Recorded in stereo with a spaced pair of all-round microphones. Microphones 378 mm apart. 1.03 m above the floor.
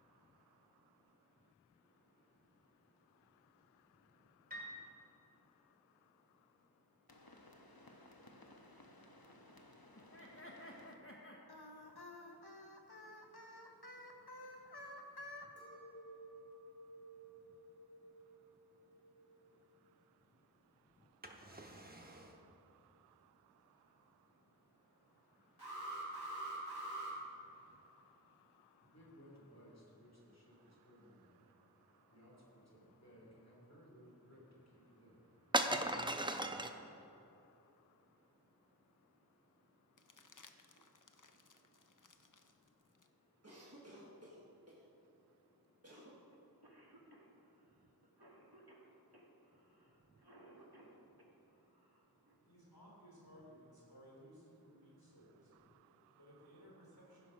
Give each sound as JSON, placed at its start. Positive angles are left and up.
{"t": 4.5, "sound": "a piano", "side_deg": -25, "distance_m": 1.8}
{"t": 7.1, "sound": "a pop", "side_deg": 70, "distance_m": 0.8}
{"t": 9.9, "sound": "laughter", "side_deg": 35, "distance_m": 0.9}
{"t": 11.5, "sound": "singing", "side_deg": 80, "distance_m": 0.9}
{"t": 15.6, "sound": "a clink", "side_deg": 20, "distance_m": 3.5}
{"t": 21.2, "sound": "a drawer", "side_deg": -25, "distance_m": 0.8}
{"t": 25.6, "sound": "an alarm", "side_deg": -70, "distance_m": 4.0}
{"t": 28.8, "sound": "a man speaking", "side_deg": 45, "distance_m": 2.5}
{"t": 35.5, "sound": "breaking glass", "side_deg": -15, "distance_m": 0.5}
{"t": 40.0, "sound": "crumpling", "side_deg": 55, "distance_m": 0.5}
{"t": 43.4, "sound": "a cough", "side_deg": -40, "distance_m": 1.4}
{"t": 46.3, "sound": "a cough", "side_deg": -80, "distance_m": 1.7}
{"t": 52.5, "sound": "a man speaking", "side_deg": 70, "distance_m": 3.5}